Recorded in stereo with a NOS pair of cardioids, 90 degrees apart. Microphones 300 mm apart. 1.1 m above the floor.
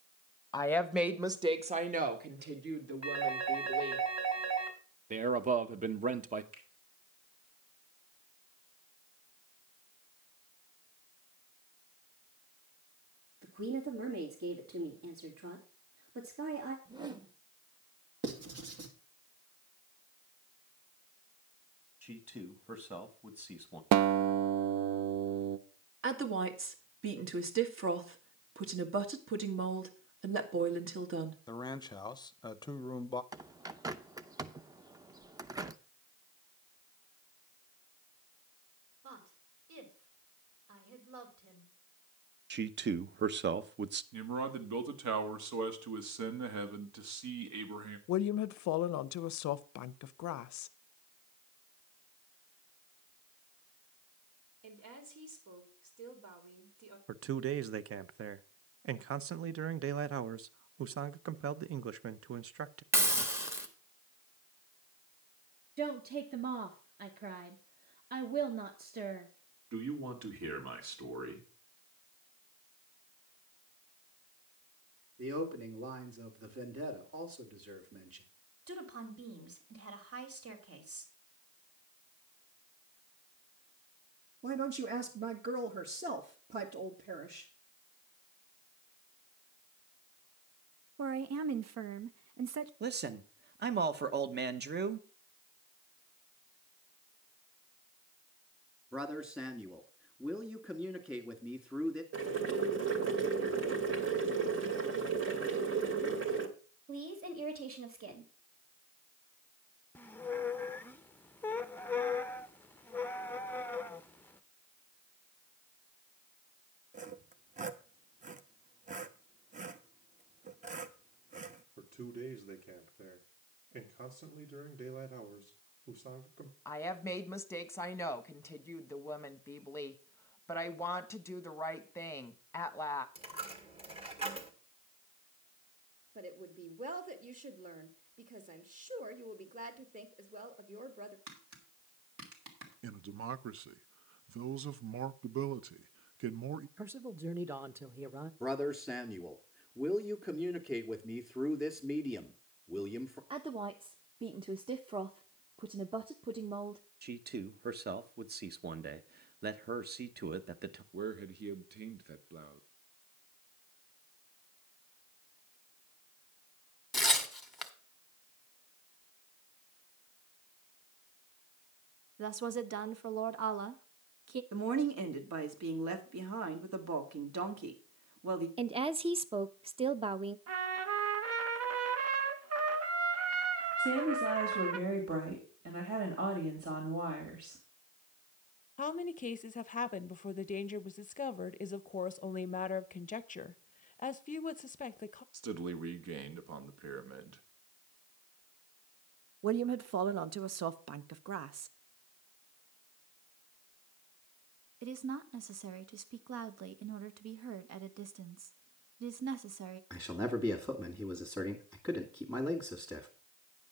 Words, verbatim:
I have made mistakes, I know, continued the woman feebly. The air above had been rent by... The Queen of the Mermaids gave it to me, answered Trot. But Sky, I... She, too, herself, would cease one. Add the whites, beaten to a stiff froth, put in a buttered pudding mould, and let boil until done. The ranch house, a two-room box. But if I had loved him... She, too, herself, would... Nimrod then built a tower so as to ascend to heaven to see Abraham. William had fallen onto a soft bank of grass. And as he spoke, still bowing, the... For two days they camped there, and constantly during daylight hours, Usanga compelled the Englishman to instruct him. Don't take them off, I cried. I will not stir. Do you want to hear my story? The opening lines of the Vendetta also deserve mention. Stood upon beams and had a high staircase. Why don't you ask my girl herself? Piped old Parrish. For I am infirm, and such... Listen, I'm all for old man Drew. Brother Samuel, will you communicate with me through this... Fleas and irritation of skin. Two days they camped there, and constantly during daylight hours, Usanga... I have made mistakes, I know, continued the woman feebly, but I want to do the right thing, at last. But it would be well that you should learn, because I'm sure you will be glad to think as well of your brother. In a democracy, those of marked ability get more... Percival journeyed on till he arrived. Brother Samuel, will you communicate with me through this medium? William... Fr Add the whites, beaten to a stiff froth, put in a buttered pudding mould. She, too, herself, would cease one day. Let her see to it that the... T Where had he obtained that blouse? Thus was it done for Lord Allah. The morning ended by his being left behind with a balking donkey. Well, the and as he spoke, still bowing, Sammy's eyes were very bright, and I had an audience on wires. How many cases have happened before the danger was discovered is of course only a matter of conjecture, as few would suspect the constantly regained upon the pyramid. William had fallen onto a soft bank of grass. It is not necessary to speak loudly in order to be heard at a distance. It is necessary... I shall never be a footman, he was asserting. I couldn't keep my legs so stiff.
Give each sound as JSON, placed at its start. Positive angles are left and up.
{"t": 0.5, "sound": "a woman speaking", "azimuth_deg": 15, "distance_m": 1.0}
{"t": 3.0, "sound": "a phone ringing", "azimuth_deg": -70, "distance_m": 3.5}
{"t": 5.1, "sound": "a man speaking", "azimuth_deg": -25, "distance_m": 1.0}
{"t": 6.5, "sound": "a finger snap", "azimuth_deg": -70, "distance_m": 3.5}
{"t": 13.4, "sound": "a woman speaking", "azimuth_deg": -65, "distance_m": 3.0}
{"t": 16.9, "sound": "a whoosh", "azimuth_deg": -15, "distance_m": 1.2}
{"t": 18.2, "sound": "writing", "azimuth_deg": -55, "distance_m": 2.0}
{"t": 22.0, "sound": "a man speaking", "azimuth_deg": -5, "distance_m": 1.8}
{"t": 23.9, "sound": "a guitar", "azimuth_deg": -65, "distance_m": 0.6}
{"t": 26.0, "sound": "a woman speaking", "azimuth_deg": -45, "distance_m": 1.8}
{"t": 31.5, "sound": "a man speaking", "azimuth_deg": 15, "distance_m": 0.8}
{"t": 33.3, "sound": "a bird", "azimuth_deg": -10, "distance_m": 0.6}
{"t": 39.0, "sound": "a woman speaking", "azimuth_deg": -65, "distance_m": 3.5}
{"t": 42.5, "sound": "a man speaking", "azimuth_deg": -35, "distance_m": 0.7}
{"t": 44.1, "sound": "a man speaking", "azimuth_deg": -70, "distance_m": 1.6}
{"t": 48.1, "sound": "a woman speaking", "azimuth_deg": 70, "distance_m": 0.6}
{"t": 54.6, "sound": "a woman speaking", "azimuth_deg": -70, "distance_m": 3.5}
{"t": 57.1, "sound": "a man speaking", "azimuth_deg": -50, "distance_m": 0.6}
{"t": 62.9, "sound": "a hiss", "azimuth_deg": -10, "distance_m": 1.1}
{"t": 65.8, "sound": "a woman speaking", "azimuth_deg": -30, "distance_m": 1.2}
{"t": 69.7, "sound": "a man speaking", "azimuth_deg": -60, "distance_m": 2.5}
{"t": 75.2, "sound": "a man speaking", "azimuth_deg": -50, "distance_m": 2.5}
{"t": 78.7, "sound": "a woman speaking", "azimuth_deg": -50, "distance_m": 3.0}
{"t": 84.4, "sound": "a woman speaking", "azimuth_deg": -35, "distance_m": 1.5}
{"t": 91.0, "sound": "a woman speaking", "azimuth_deg": -60, "distance_m": 0.9}
{"t": 92.8, "sound": "a man speaking", "azimuth_deg": -35, "distance_m": 1.0}
{"t": 98.9, "sound": "a man speaking", "azimuth_deg": -5, "distance_m": 2.5}
{"t": 102.1, "sound": "boiling", "azimuth_deg": -55, "distance_m": 2.5}
{"t": 106.9, "sound": "a woman speaking", "azimuth_deg": -50, "distance_m": 3.0}
{"t": 110.0, "sound": "a squeak", "azimuth_deg": 5, "distance_m": 0.7}
{"t": 116.9, "sound": "sawing", "azimuth_deg": -25, "distance_m": 1.0}
{"t": 121.8, "sound": "a man speaking", "azimuth_deg": -30, "distance_m": 1.7}
{"t": 126.7, "sound": "a woman speaking", "azimuth_deg": 10, "distance_m": 1.2}
{"t": 133.2, "sound": "a dropped coin", "azimuth_deg": -20, "distance_m": 1.9}
{"t": 136.2, "sound": "a woman speaking", "azimuth_deg": -25, "distance_m": 2.0}
{"t": 141.3, "sound": "tapping", "azimuth_deg": -65, "distance_m": 3.0}
{"t": 142.8, "sound": "a man speaking", "azimuth_deg": -45, "distance_m": 0.6}
{"t": 146.8, "sound": "a man speaking", "azimuth_deg": -10, "distance_m": 0.9}
{"t": 148.4, "sound": "a man speaking", "azimuth_deg": 0, "distance_m": 2.5}
{"t": 153.3, "sound": "a woman speaking", "azimuth_deg": -20, "distance_m": 0.8}
{"t": 157.0, "sound": "a man speaking", "azimuth_deg": -30, "distance_m": 0.9}
{"t": 160.9, "sound": "a man speaking", "azimuth_deg": -35, "distance_m": 0.8}
{"t": 166.9, "sound": "tearing paper", "azimuth_deg": 0, "distance_m": 1.5}
{"t": 172.2, "sound": "a woman speaking", "azimuth_deg": -55, "distance_m": 1.1}
{"t": 174.5, "sound": "a woman speaking", "azimuth_deg": -60, "distance_m": 1.9}
{"t": 178.6, "sound": "a woman speaking", "azimuth_deg": -20, "distance_m": 0.7}
{"t": 180.5, "sound": "a trumpet", "azimuth_deg": -55, "distance_m": 1.1}
{"t": 183.8, "sound": "a woman speaking", "azimuth_deg": -55, "distance_m": 3.0}
{"t": 188.8, "sound": "a woman speaking", "azimuth_deg": 25, "distance_m": 0.7}
{"t": 195.3, "sound": "a man speaking", "azimuth_deg": -55, "distance_m": 1.3}
{"t": 199.4, "sound": "a woman speaking", "azimuth_deg": -60, "distance_m": 0.7}
{"t": 204.8, "sound": "a woman speaking", "azimuth_deg": -60, "distance_m": 1.1}
{"t": 209.9, "sound": "a man speaking", "azimuth_deg": -5, "distance_m": 2.0}